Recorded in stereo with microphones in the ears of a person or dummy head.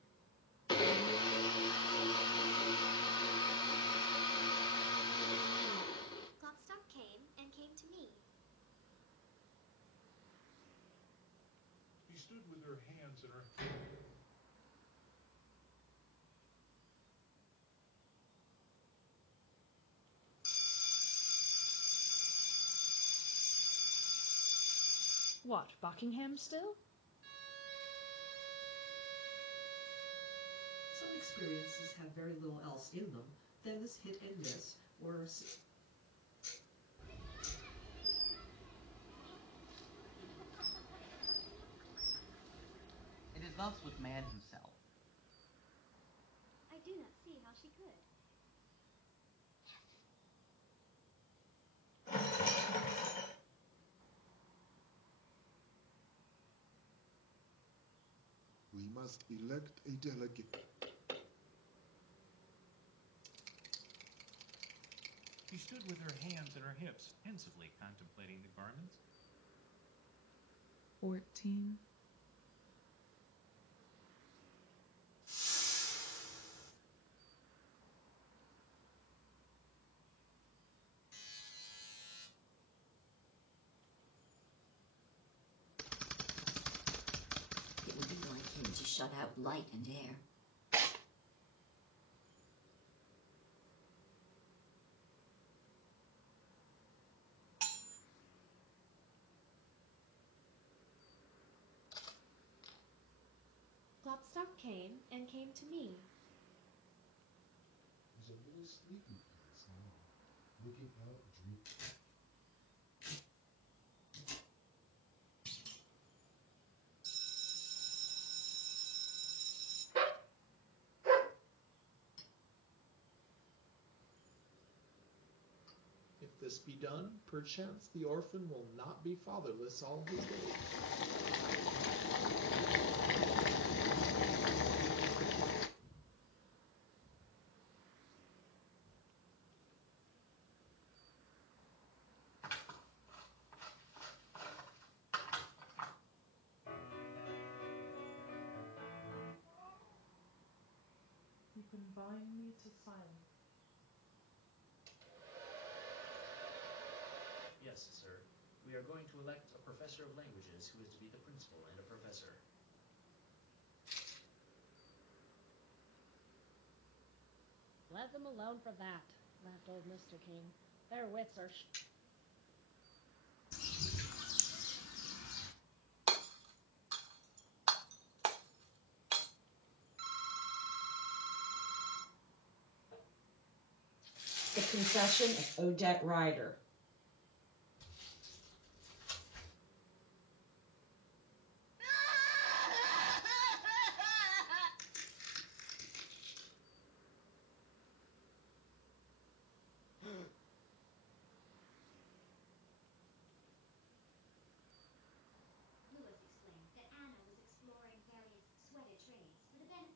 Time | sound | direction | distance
0.7 | a blender | 25° left (ahead or behind) | 1.5 m
6.4 | a woman speaking | 85° right | 1.5 m
12.1 | a man speaking | 55° left (ahead or behind) | 2 m
13.6 | a door slam | 55° left (ahead or behind) | 8 m
20.4 | a bell | 45° left (ahead or behind) | 1.1 m
25.4 | a woman speaking | 30° left (ahead or behind) | 0.7 m
27.2 | a violin | 60° right (ahead or behind) | 1.1 m
30.9 | a man speaking | 80° left | 8.5 m
34.4 | ticking | 70° left (ahead or behind) | 8 m
37.0 | a squeak | 5° left (ahead or behind) | 1.3 m
43.3 | a man speaking | 10° left (ahead or behind) | 1.5 m
46.7 | a woman speaking | 10° right (ahead or behind) | 3 m
49.6 | whispering | 20° left (ahead or behind) | 2 m
52.1 | a rattle | 40° left (ahead or behind) | 2.5 m
58.7 | a man speaking | 60° right (ahead or behind) | 1.4 m
60.5 | knocking | 15° right (ahead or behind) | 4 m
63.2 | a finger snap | 45° right (ahead or behind) | 2.5 m
65.5 | a man speaking | 50° right (ahead or behind) | 1.1 m
71.0 | a woman speaking | 55° left (ahead or behind) | 0.9 m
75.3 | a whoosh | 15° left (ahead or behind) | 4 m
81.1 | a buzzer | 65° left (ahead or behind) | 6.5 m
85.8 | typing on a keyboard | 5° left (ahead or behind) | 0.7 m
87.9 | a woman speaking | 80° left | 2.5 m
90.7 | tearing paper | 15° right (ahead or behind) | 0.7 m
97.6 | cutlery clinking | 35° right (ahead or behind) | 0.8 m
101.9 | cutlery clinking | 25° left (ahead or behind) | 1.1 m
104.0 | a woman speaking | 40° right (ahead or behind) | 1.5 m
108.1 | a man speaking | 60° left (ahead or behind) | 7 m
111.7 | tearing paper | 80° left | 6.5 m
115.5 | a clunk | 5° left (ahead or behind) | 2.5 m
117.0 | a bell | 25° right (ahead or behind) | 3 m
120.0 | a dog barking | 25° right (ahead or behind) | 1.6 m
122.2 | a clink | 85° left | 9 m
126.2 | a man speaking | 30° right (ahead or behind) | 1.8 m
130.1 | boiling | 65° left (ahead or behind) | 0.8 m
135.8 | breathing | 35° left (ahead or behind) | 4.5 m
142.4 | scissors | 15° left (ahead or behind) | 5 m
146.7 | a piano | 50° left (ahead or behind) | 5 m
149.4 | a cat meowing | 50° left (ahead or behind) | 6.5 m
151.6 | a woman speaking | 70° left (ahead or behind) | 2.5 m
154.9 | a hair dryer | 20° right (ahead or behind) | 2 m
157.6 | a man speaking | 60° left (ahead or behind) | 3.5 m
163.9 | a camera shutter | 60° left (ahead or behind) | 6 m
167.9 | a woman speaking | 30° right (ahead or behind) | 0.7 m
171.7 | a crack | 85° left | 8 m
173.5 | a bird | 80° left | 1.5 m
176.1 | hammering | 35° right (ahead or behind) | 0.8 m
180.0 | a phone ringing | 35° right (ahead or behind) | 3 m
182.9 | crumpling | 60° left (ahead or behind) | 5 m
184.6 | a woman speaking | 5° left (ahead or behind) | 3.5 m
187.8 | sawing | 80° left | 9 m
191.8 | crying | 35° right (ahead or behind) | 1.1 m
194.8 | a crack | 60° left (ahead or behind) | 4.5 m
200.0 | a gasp | 35° left (ahead or behind) | 0.9 m
205.9 | a woman speaking | 75° left (ahead or behind) | 3.5 m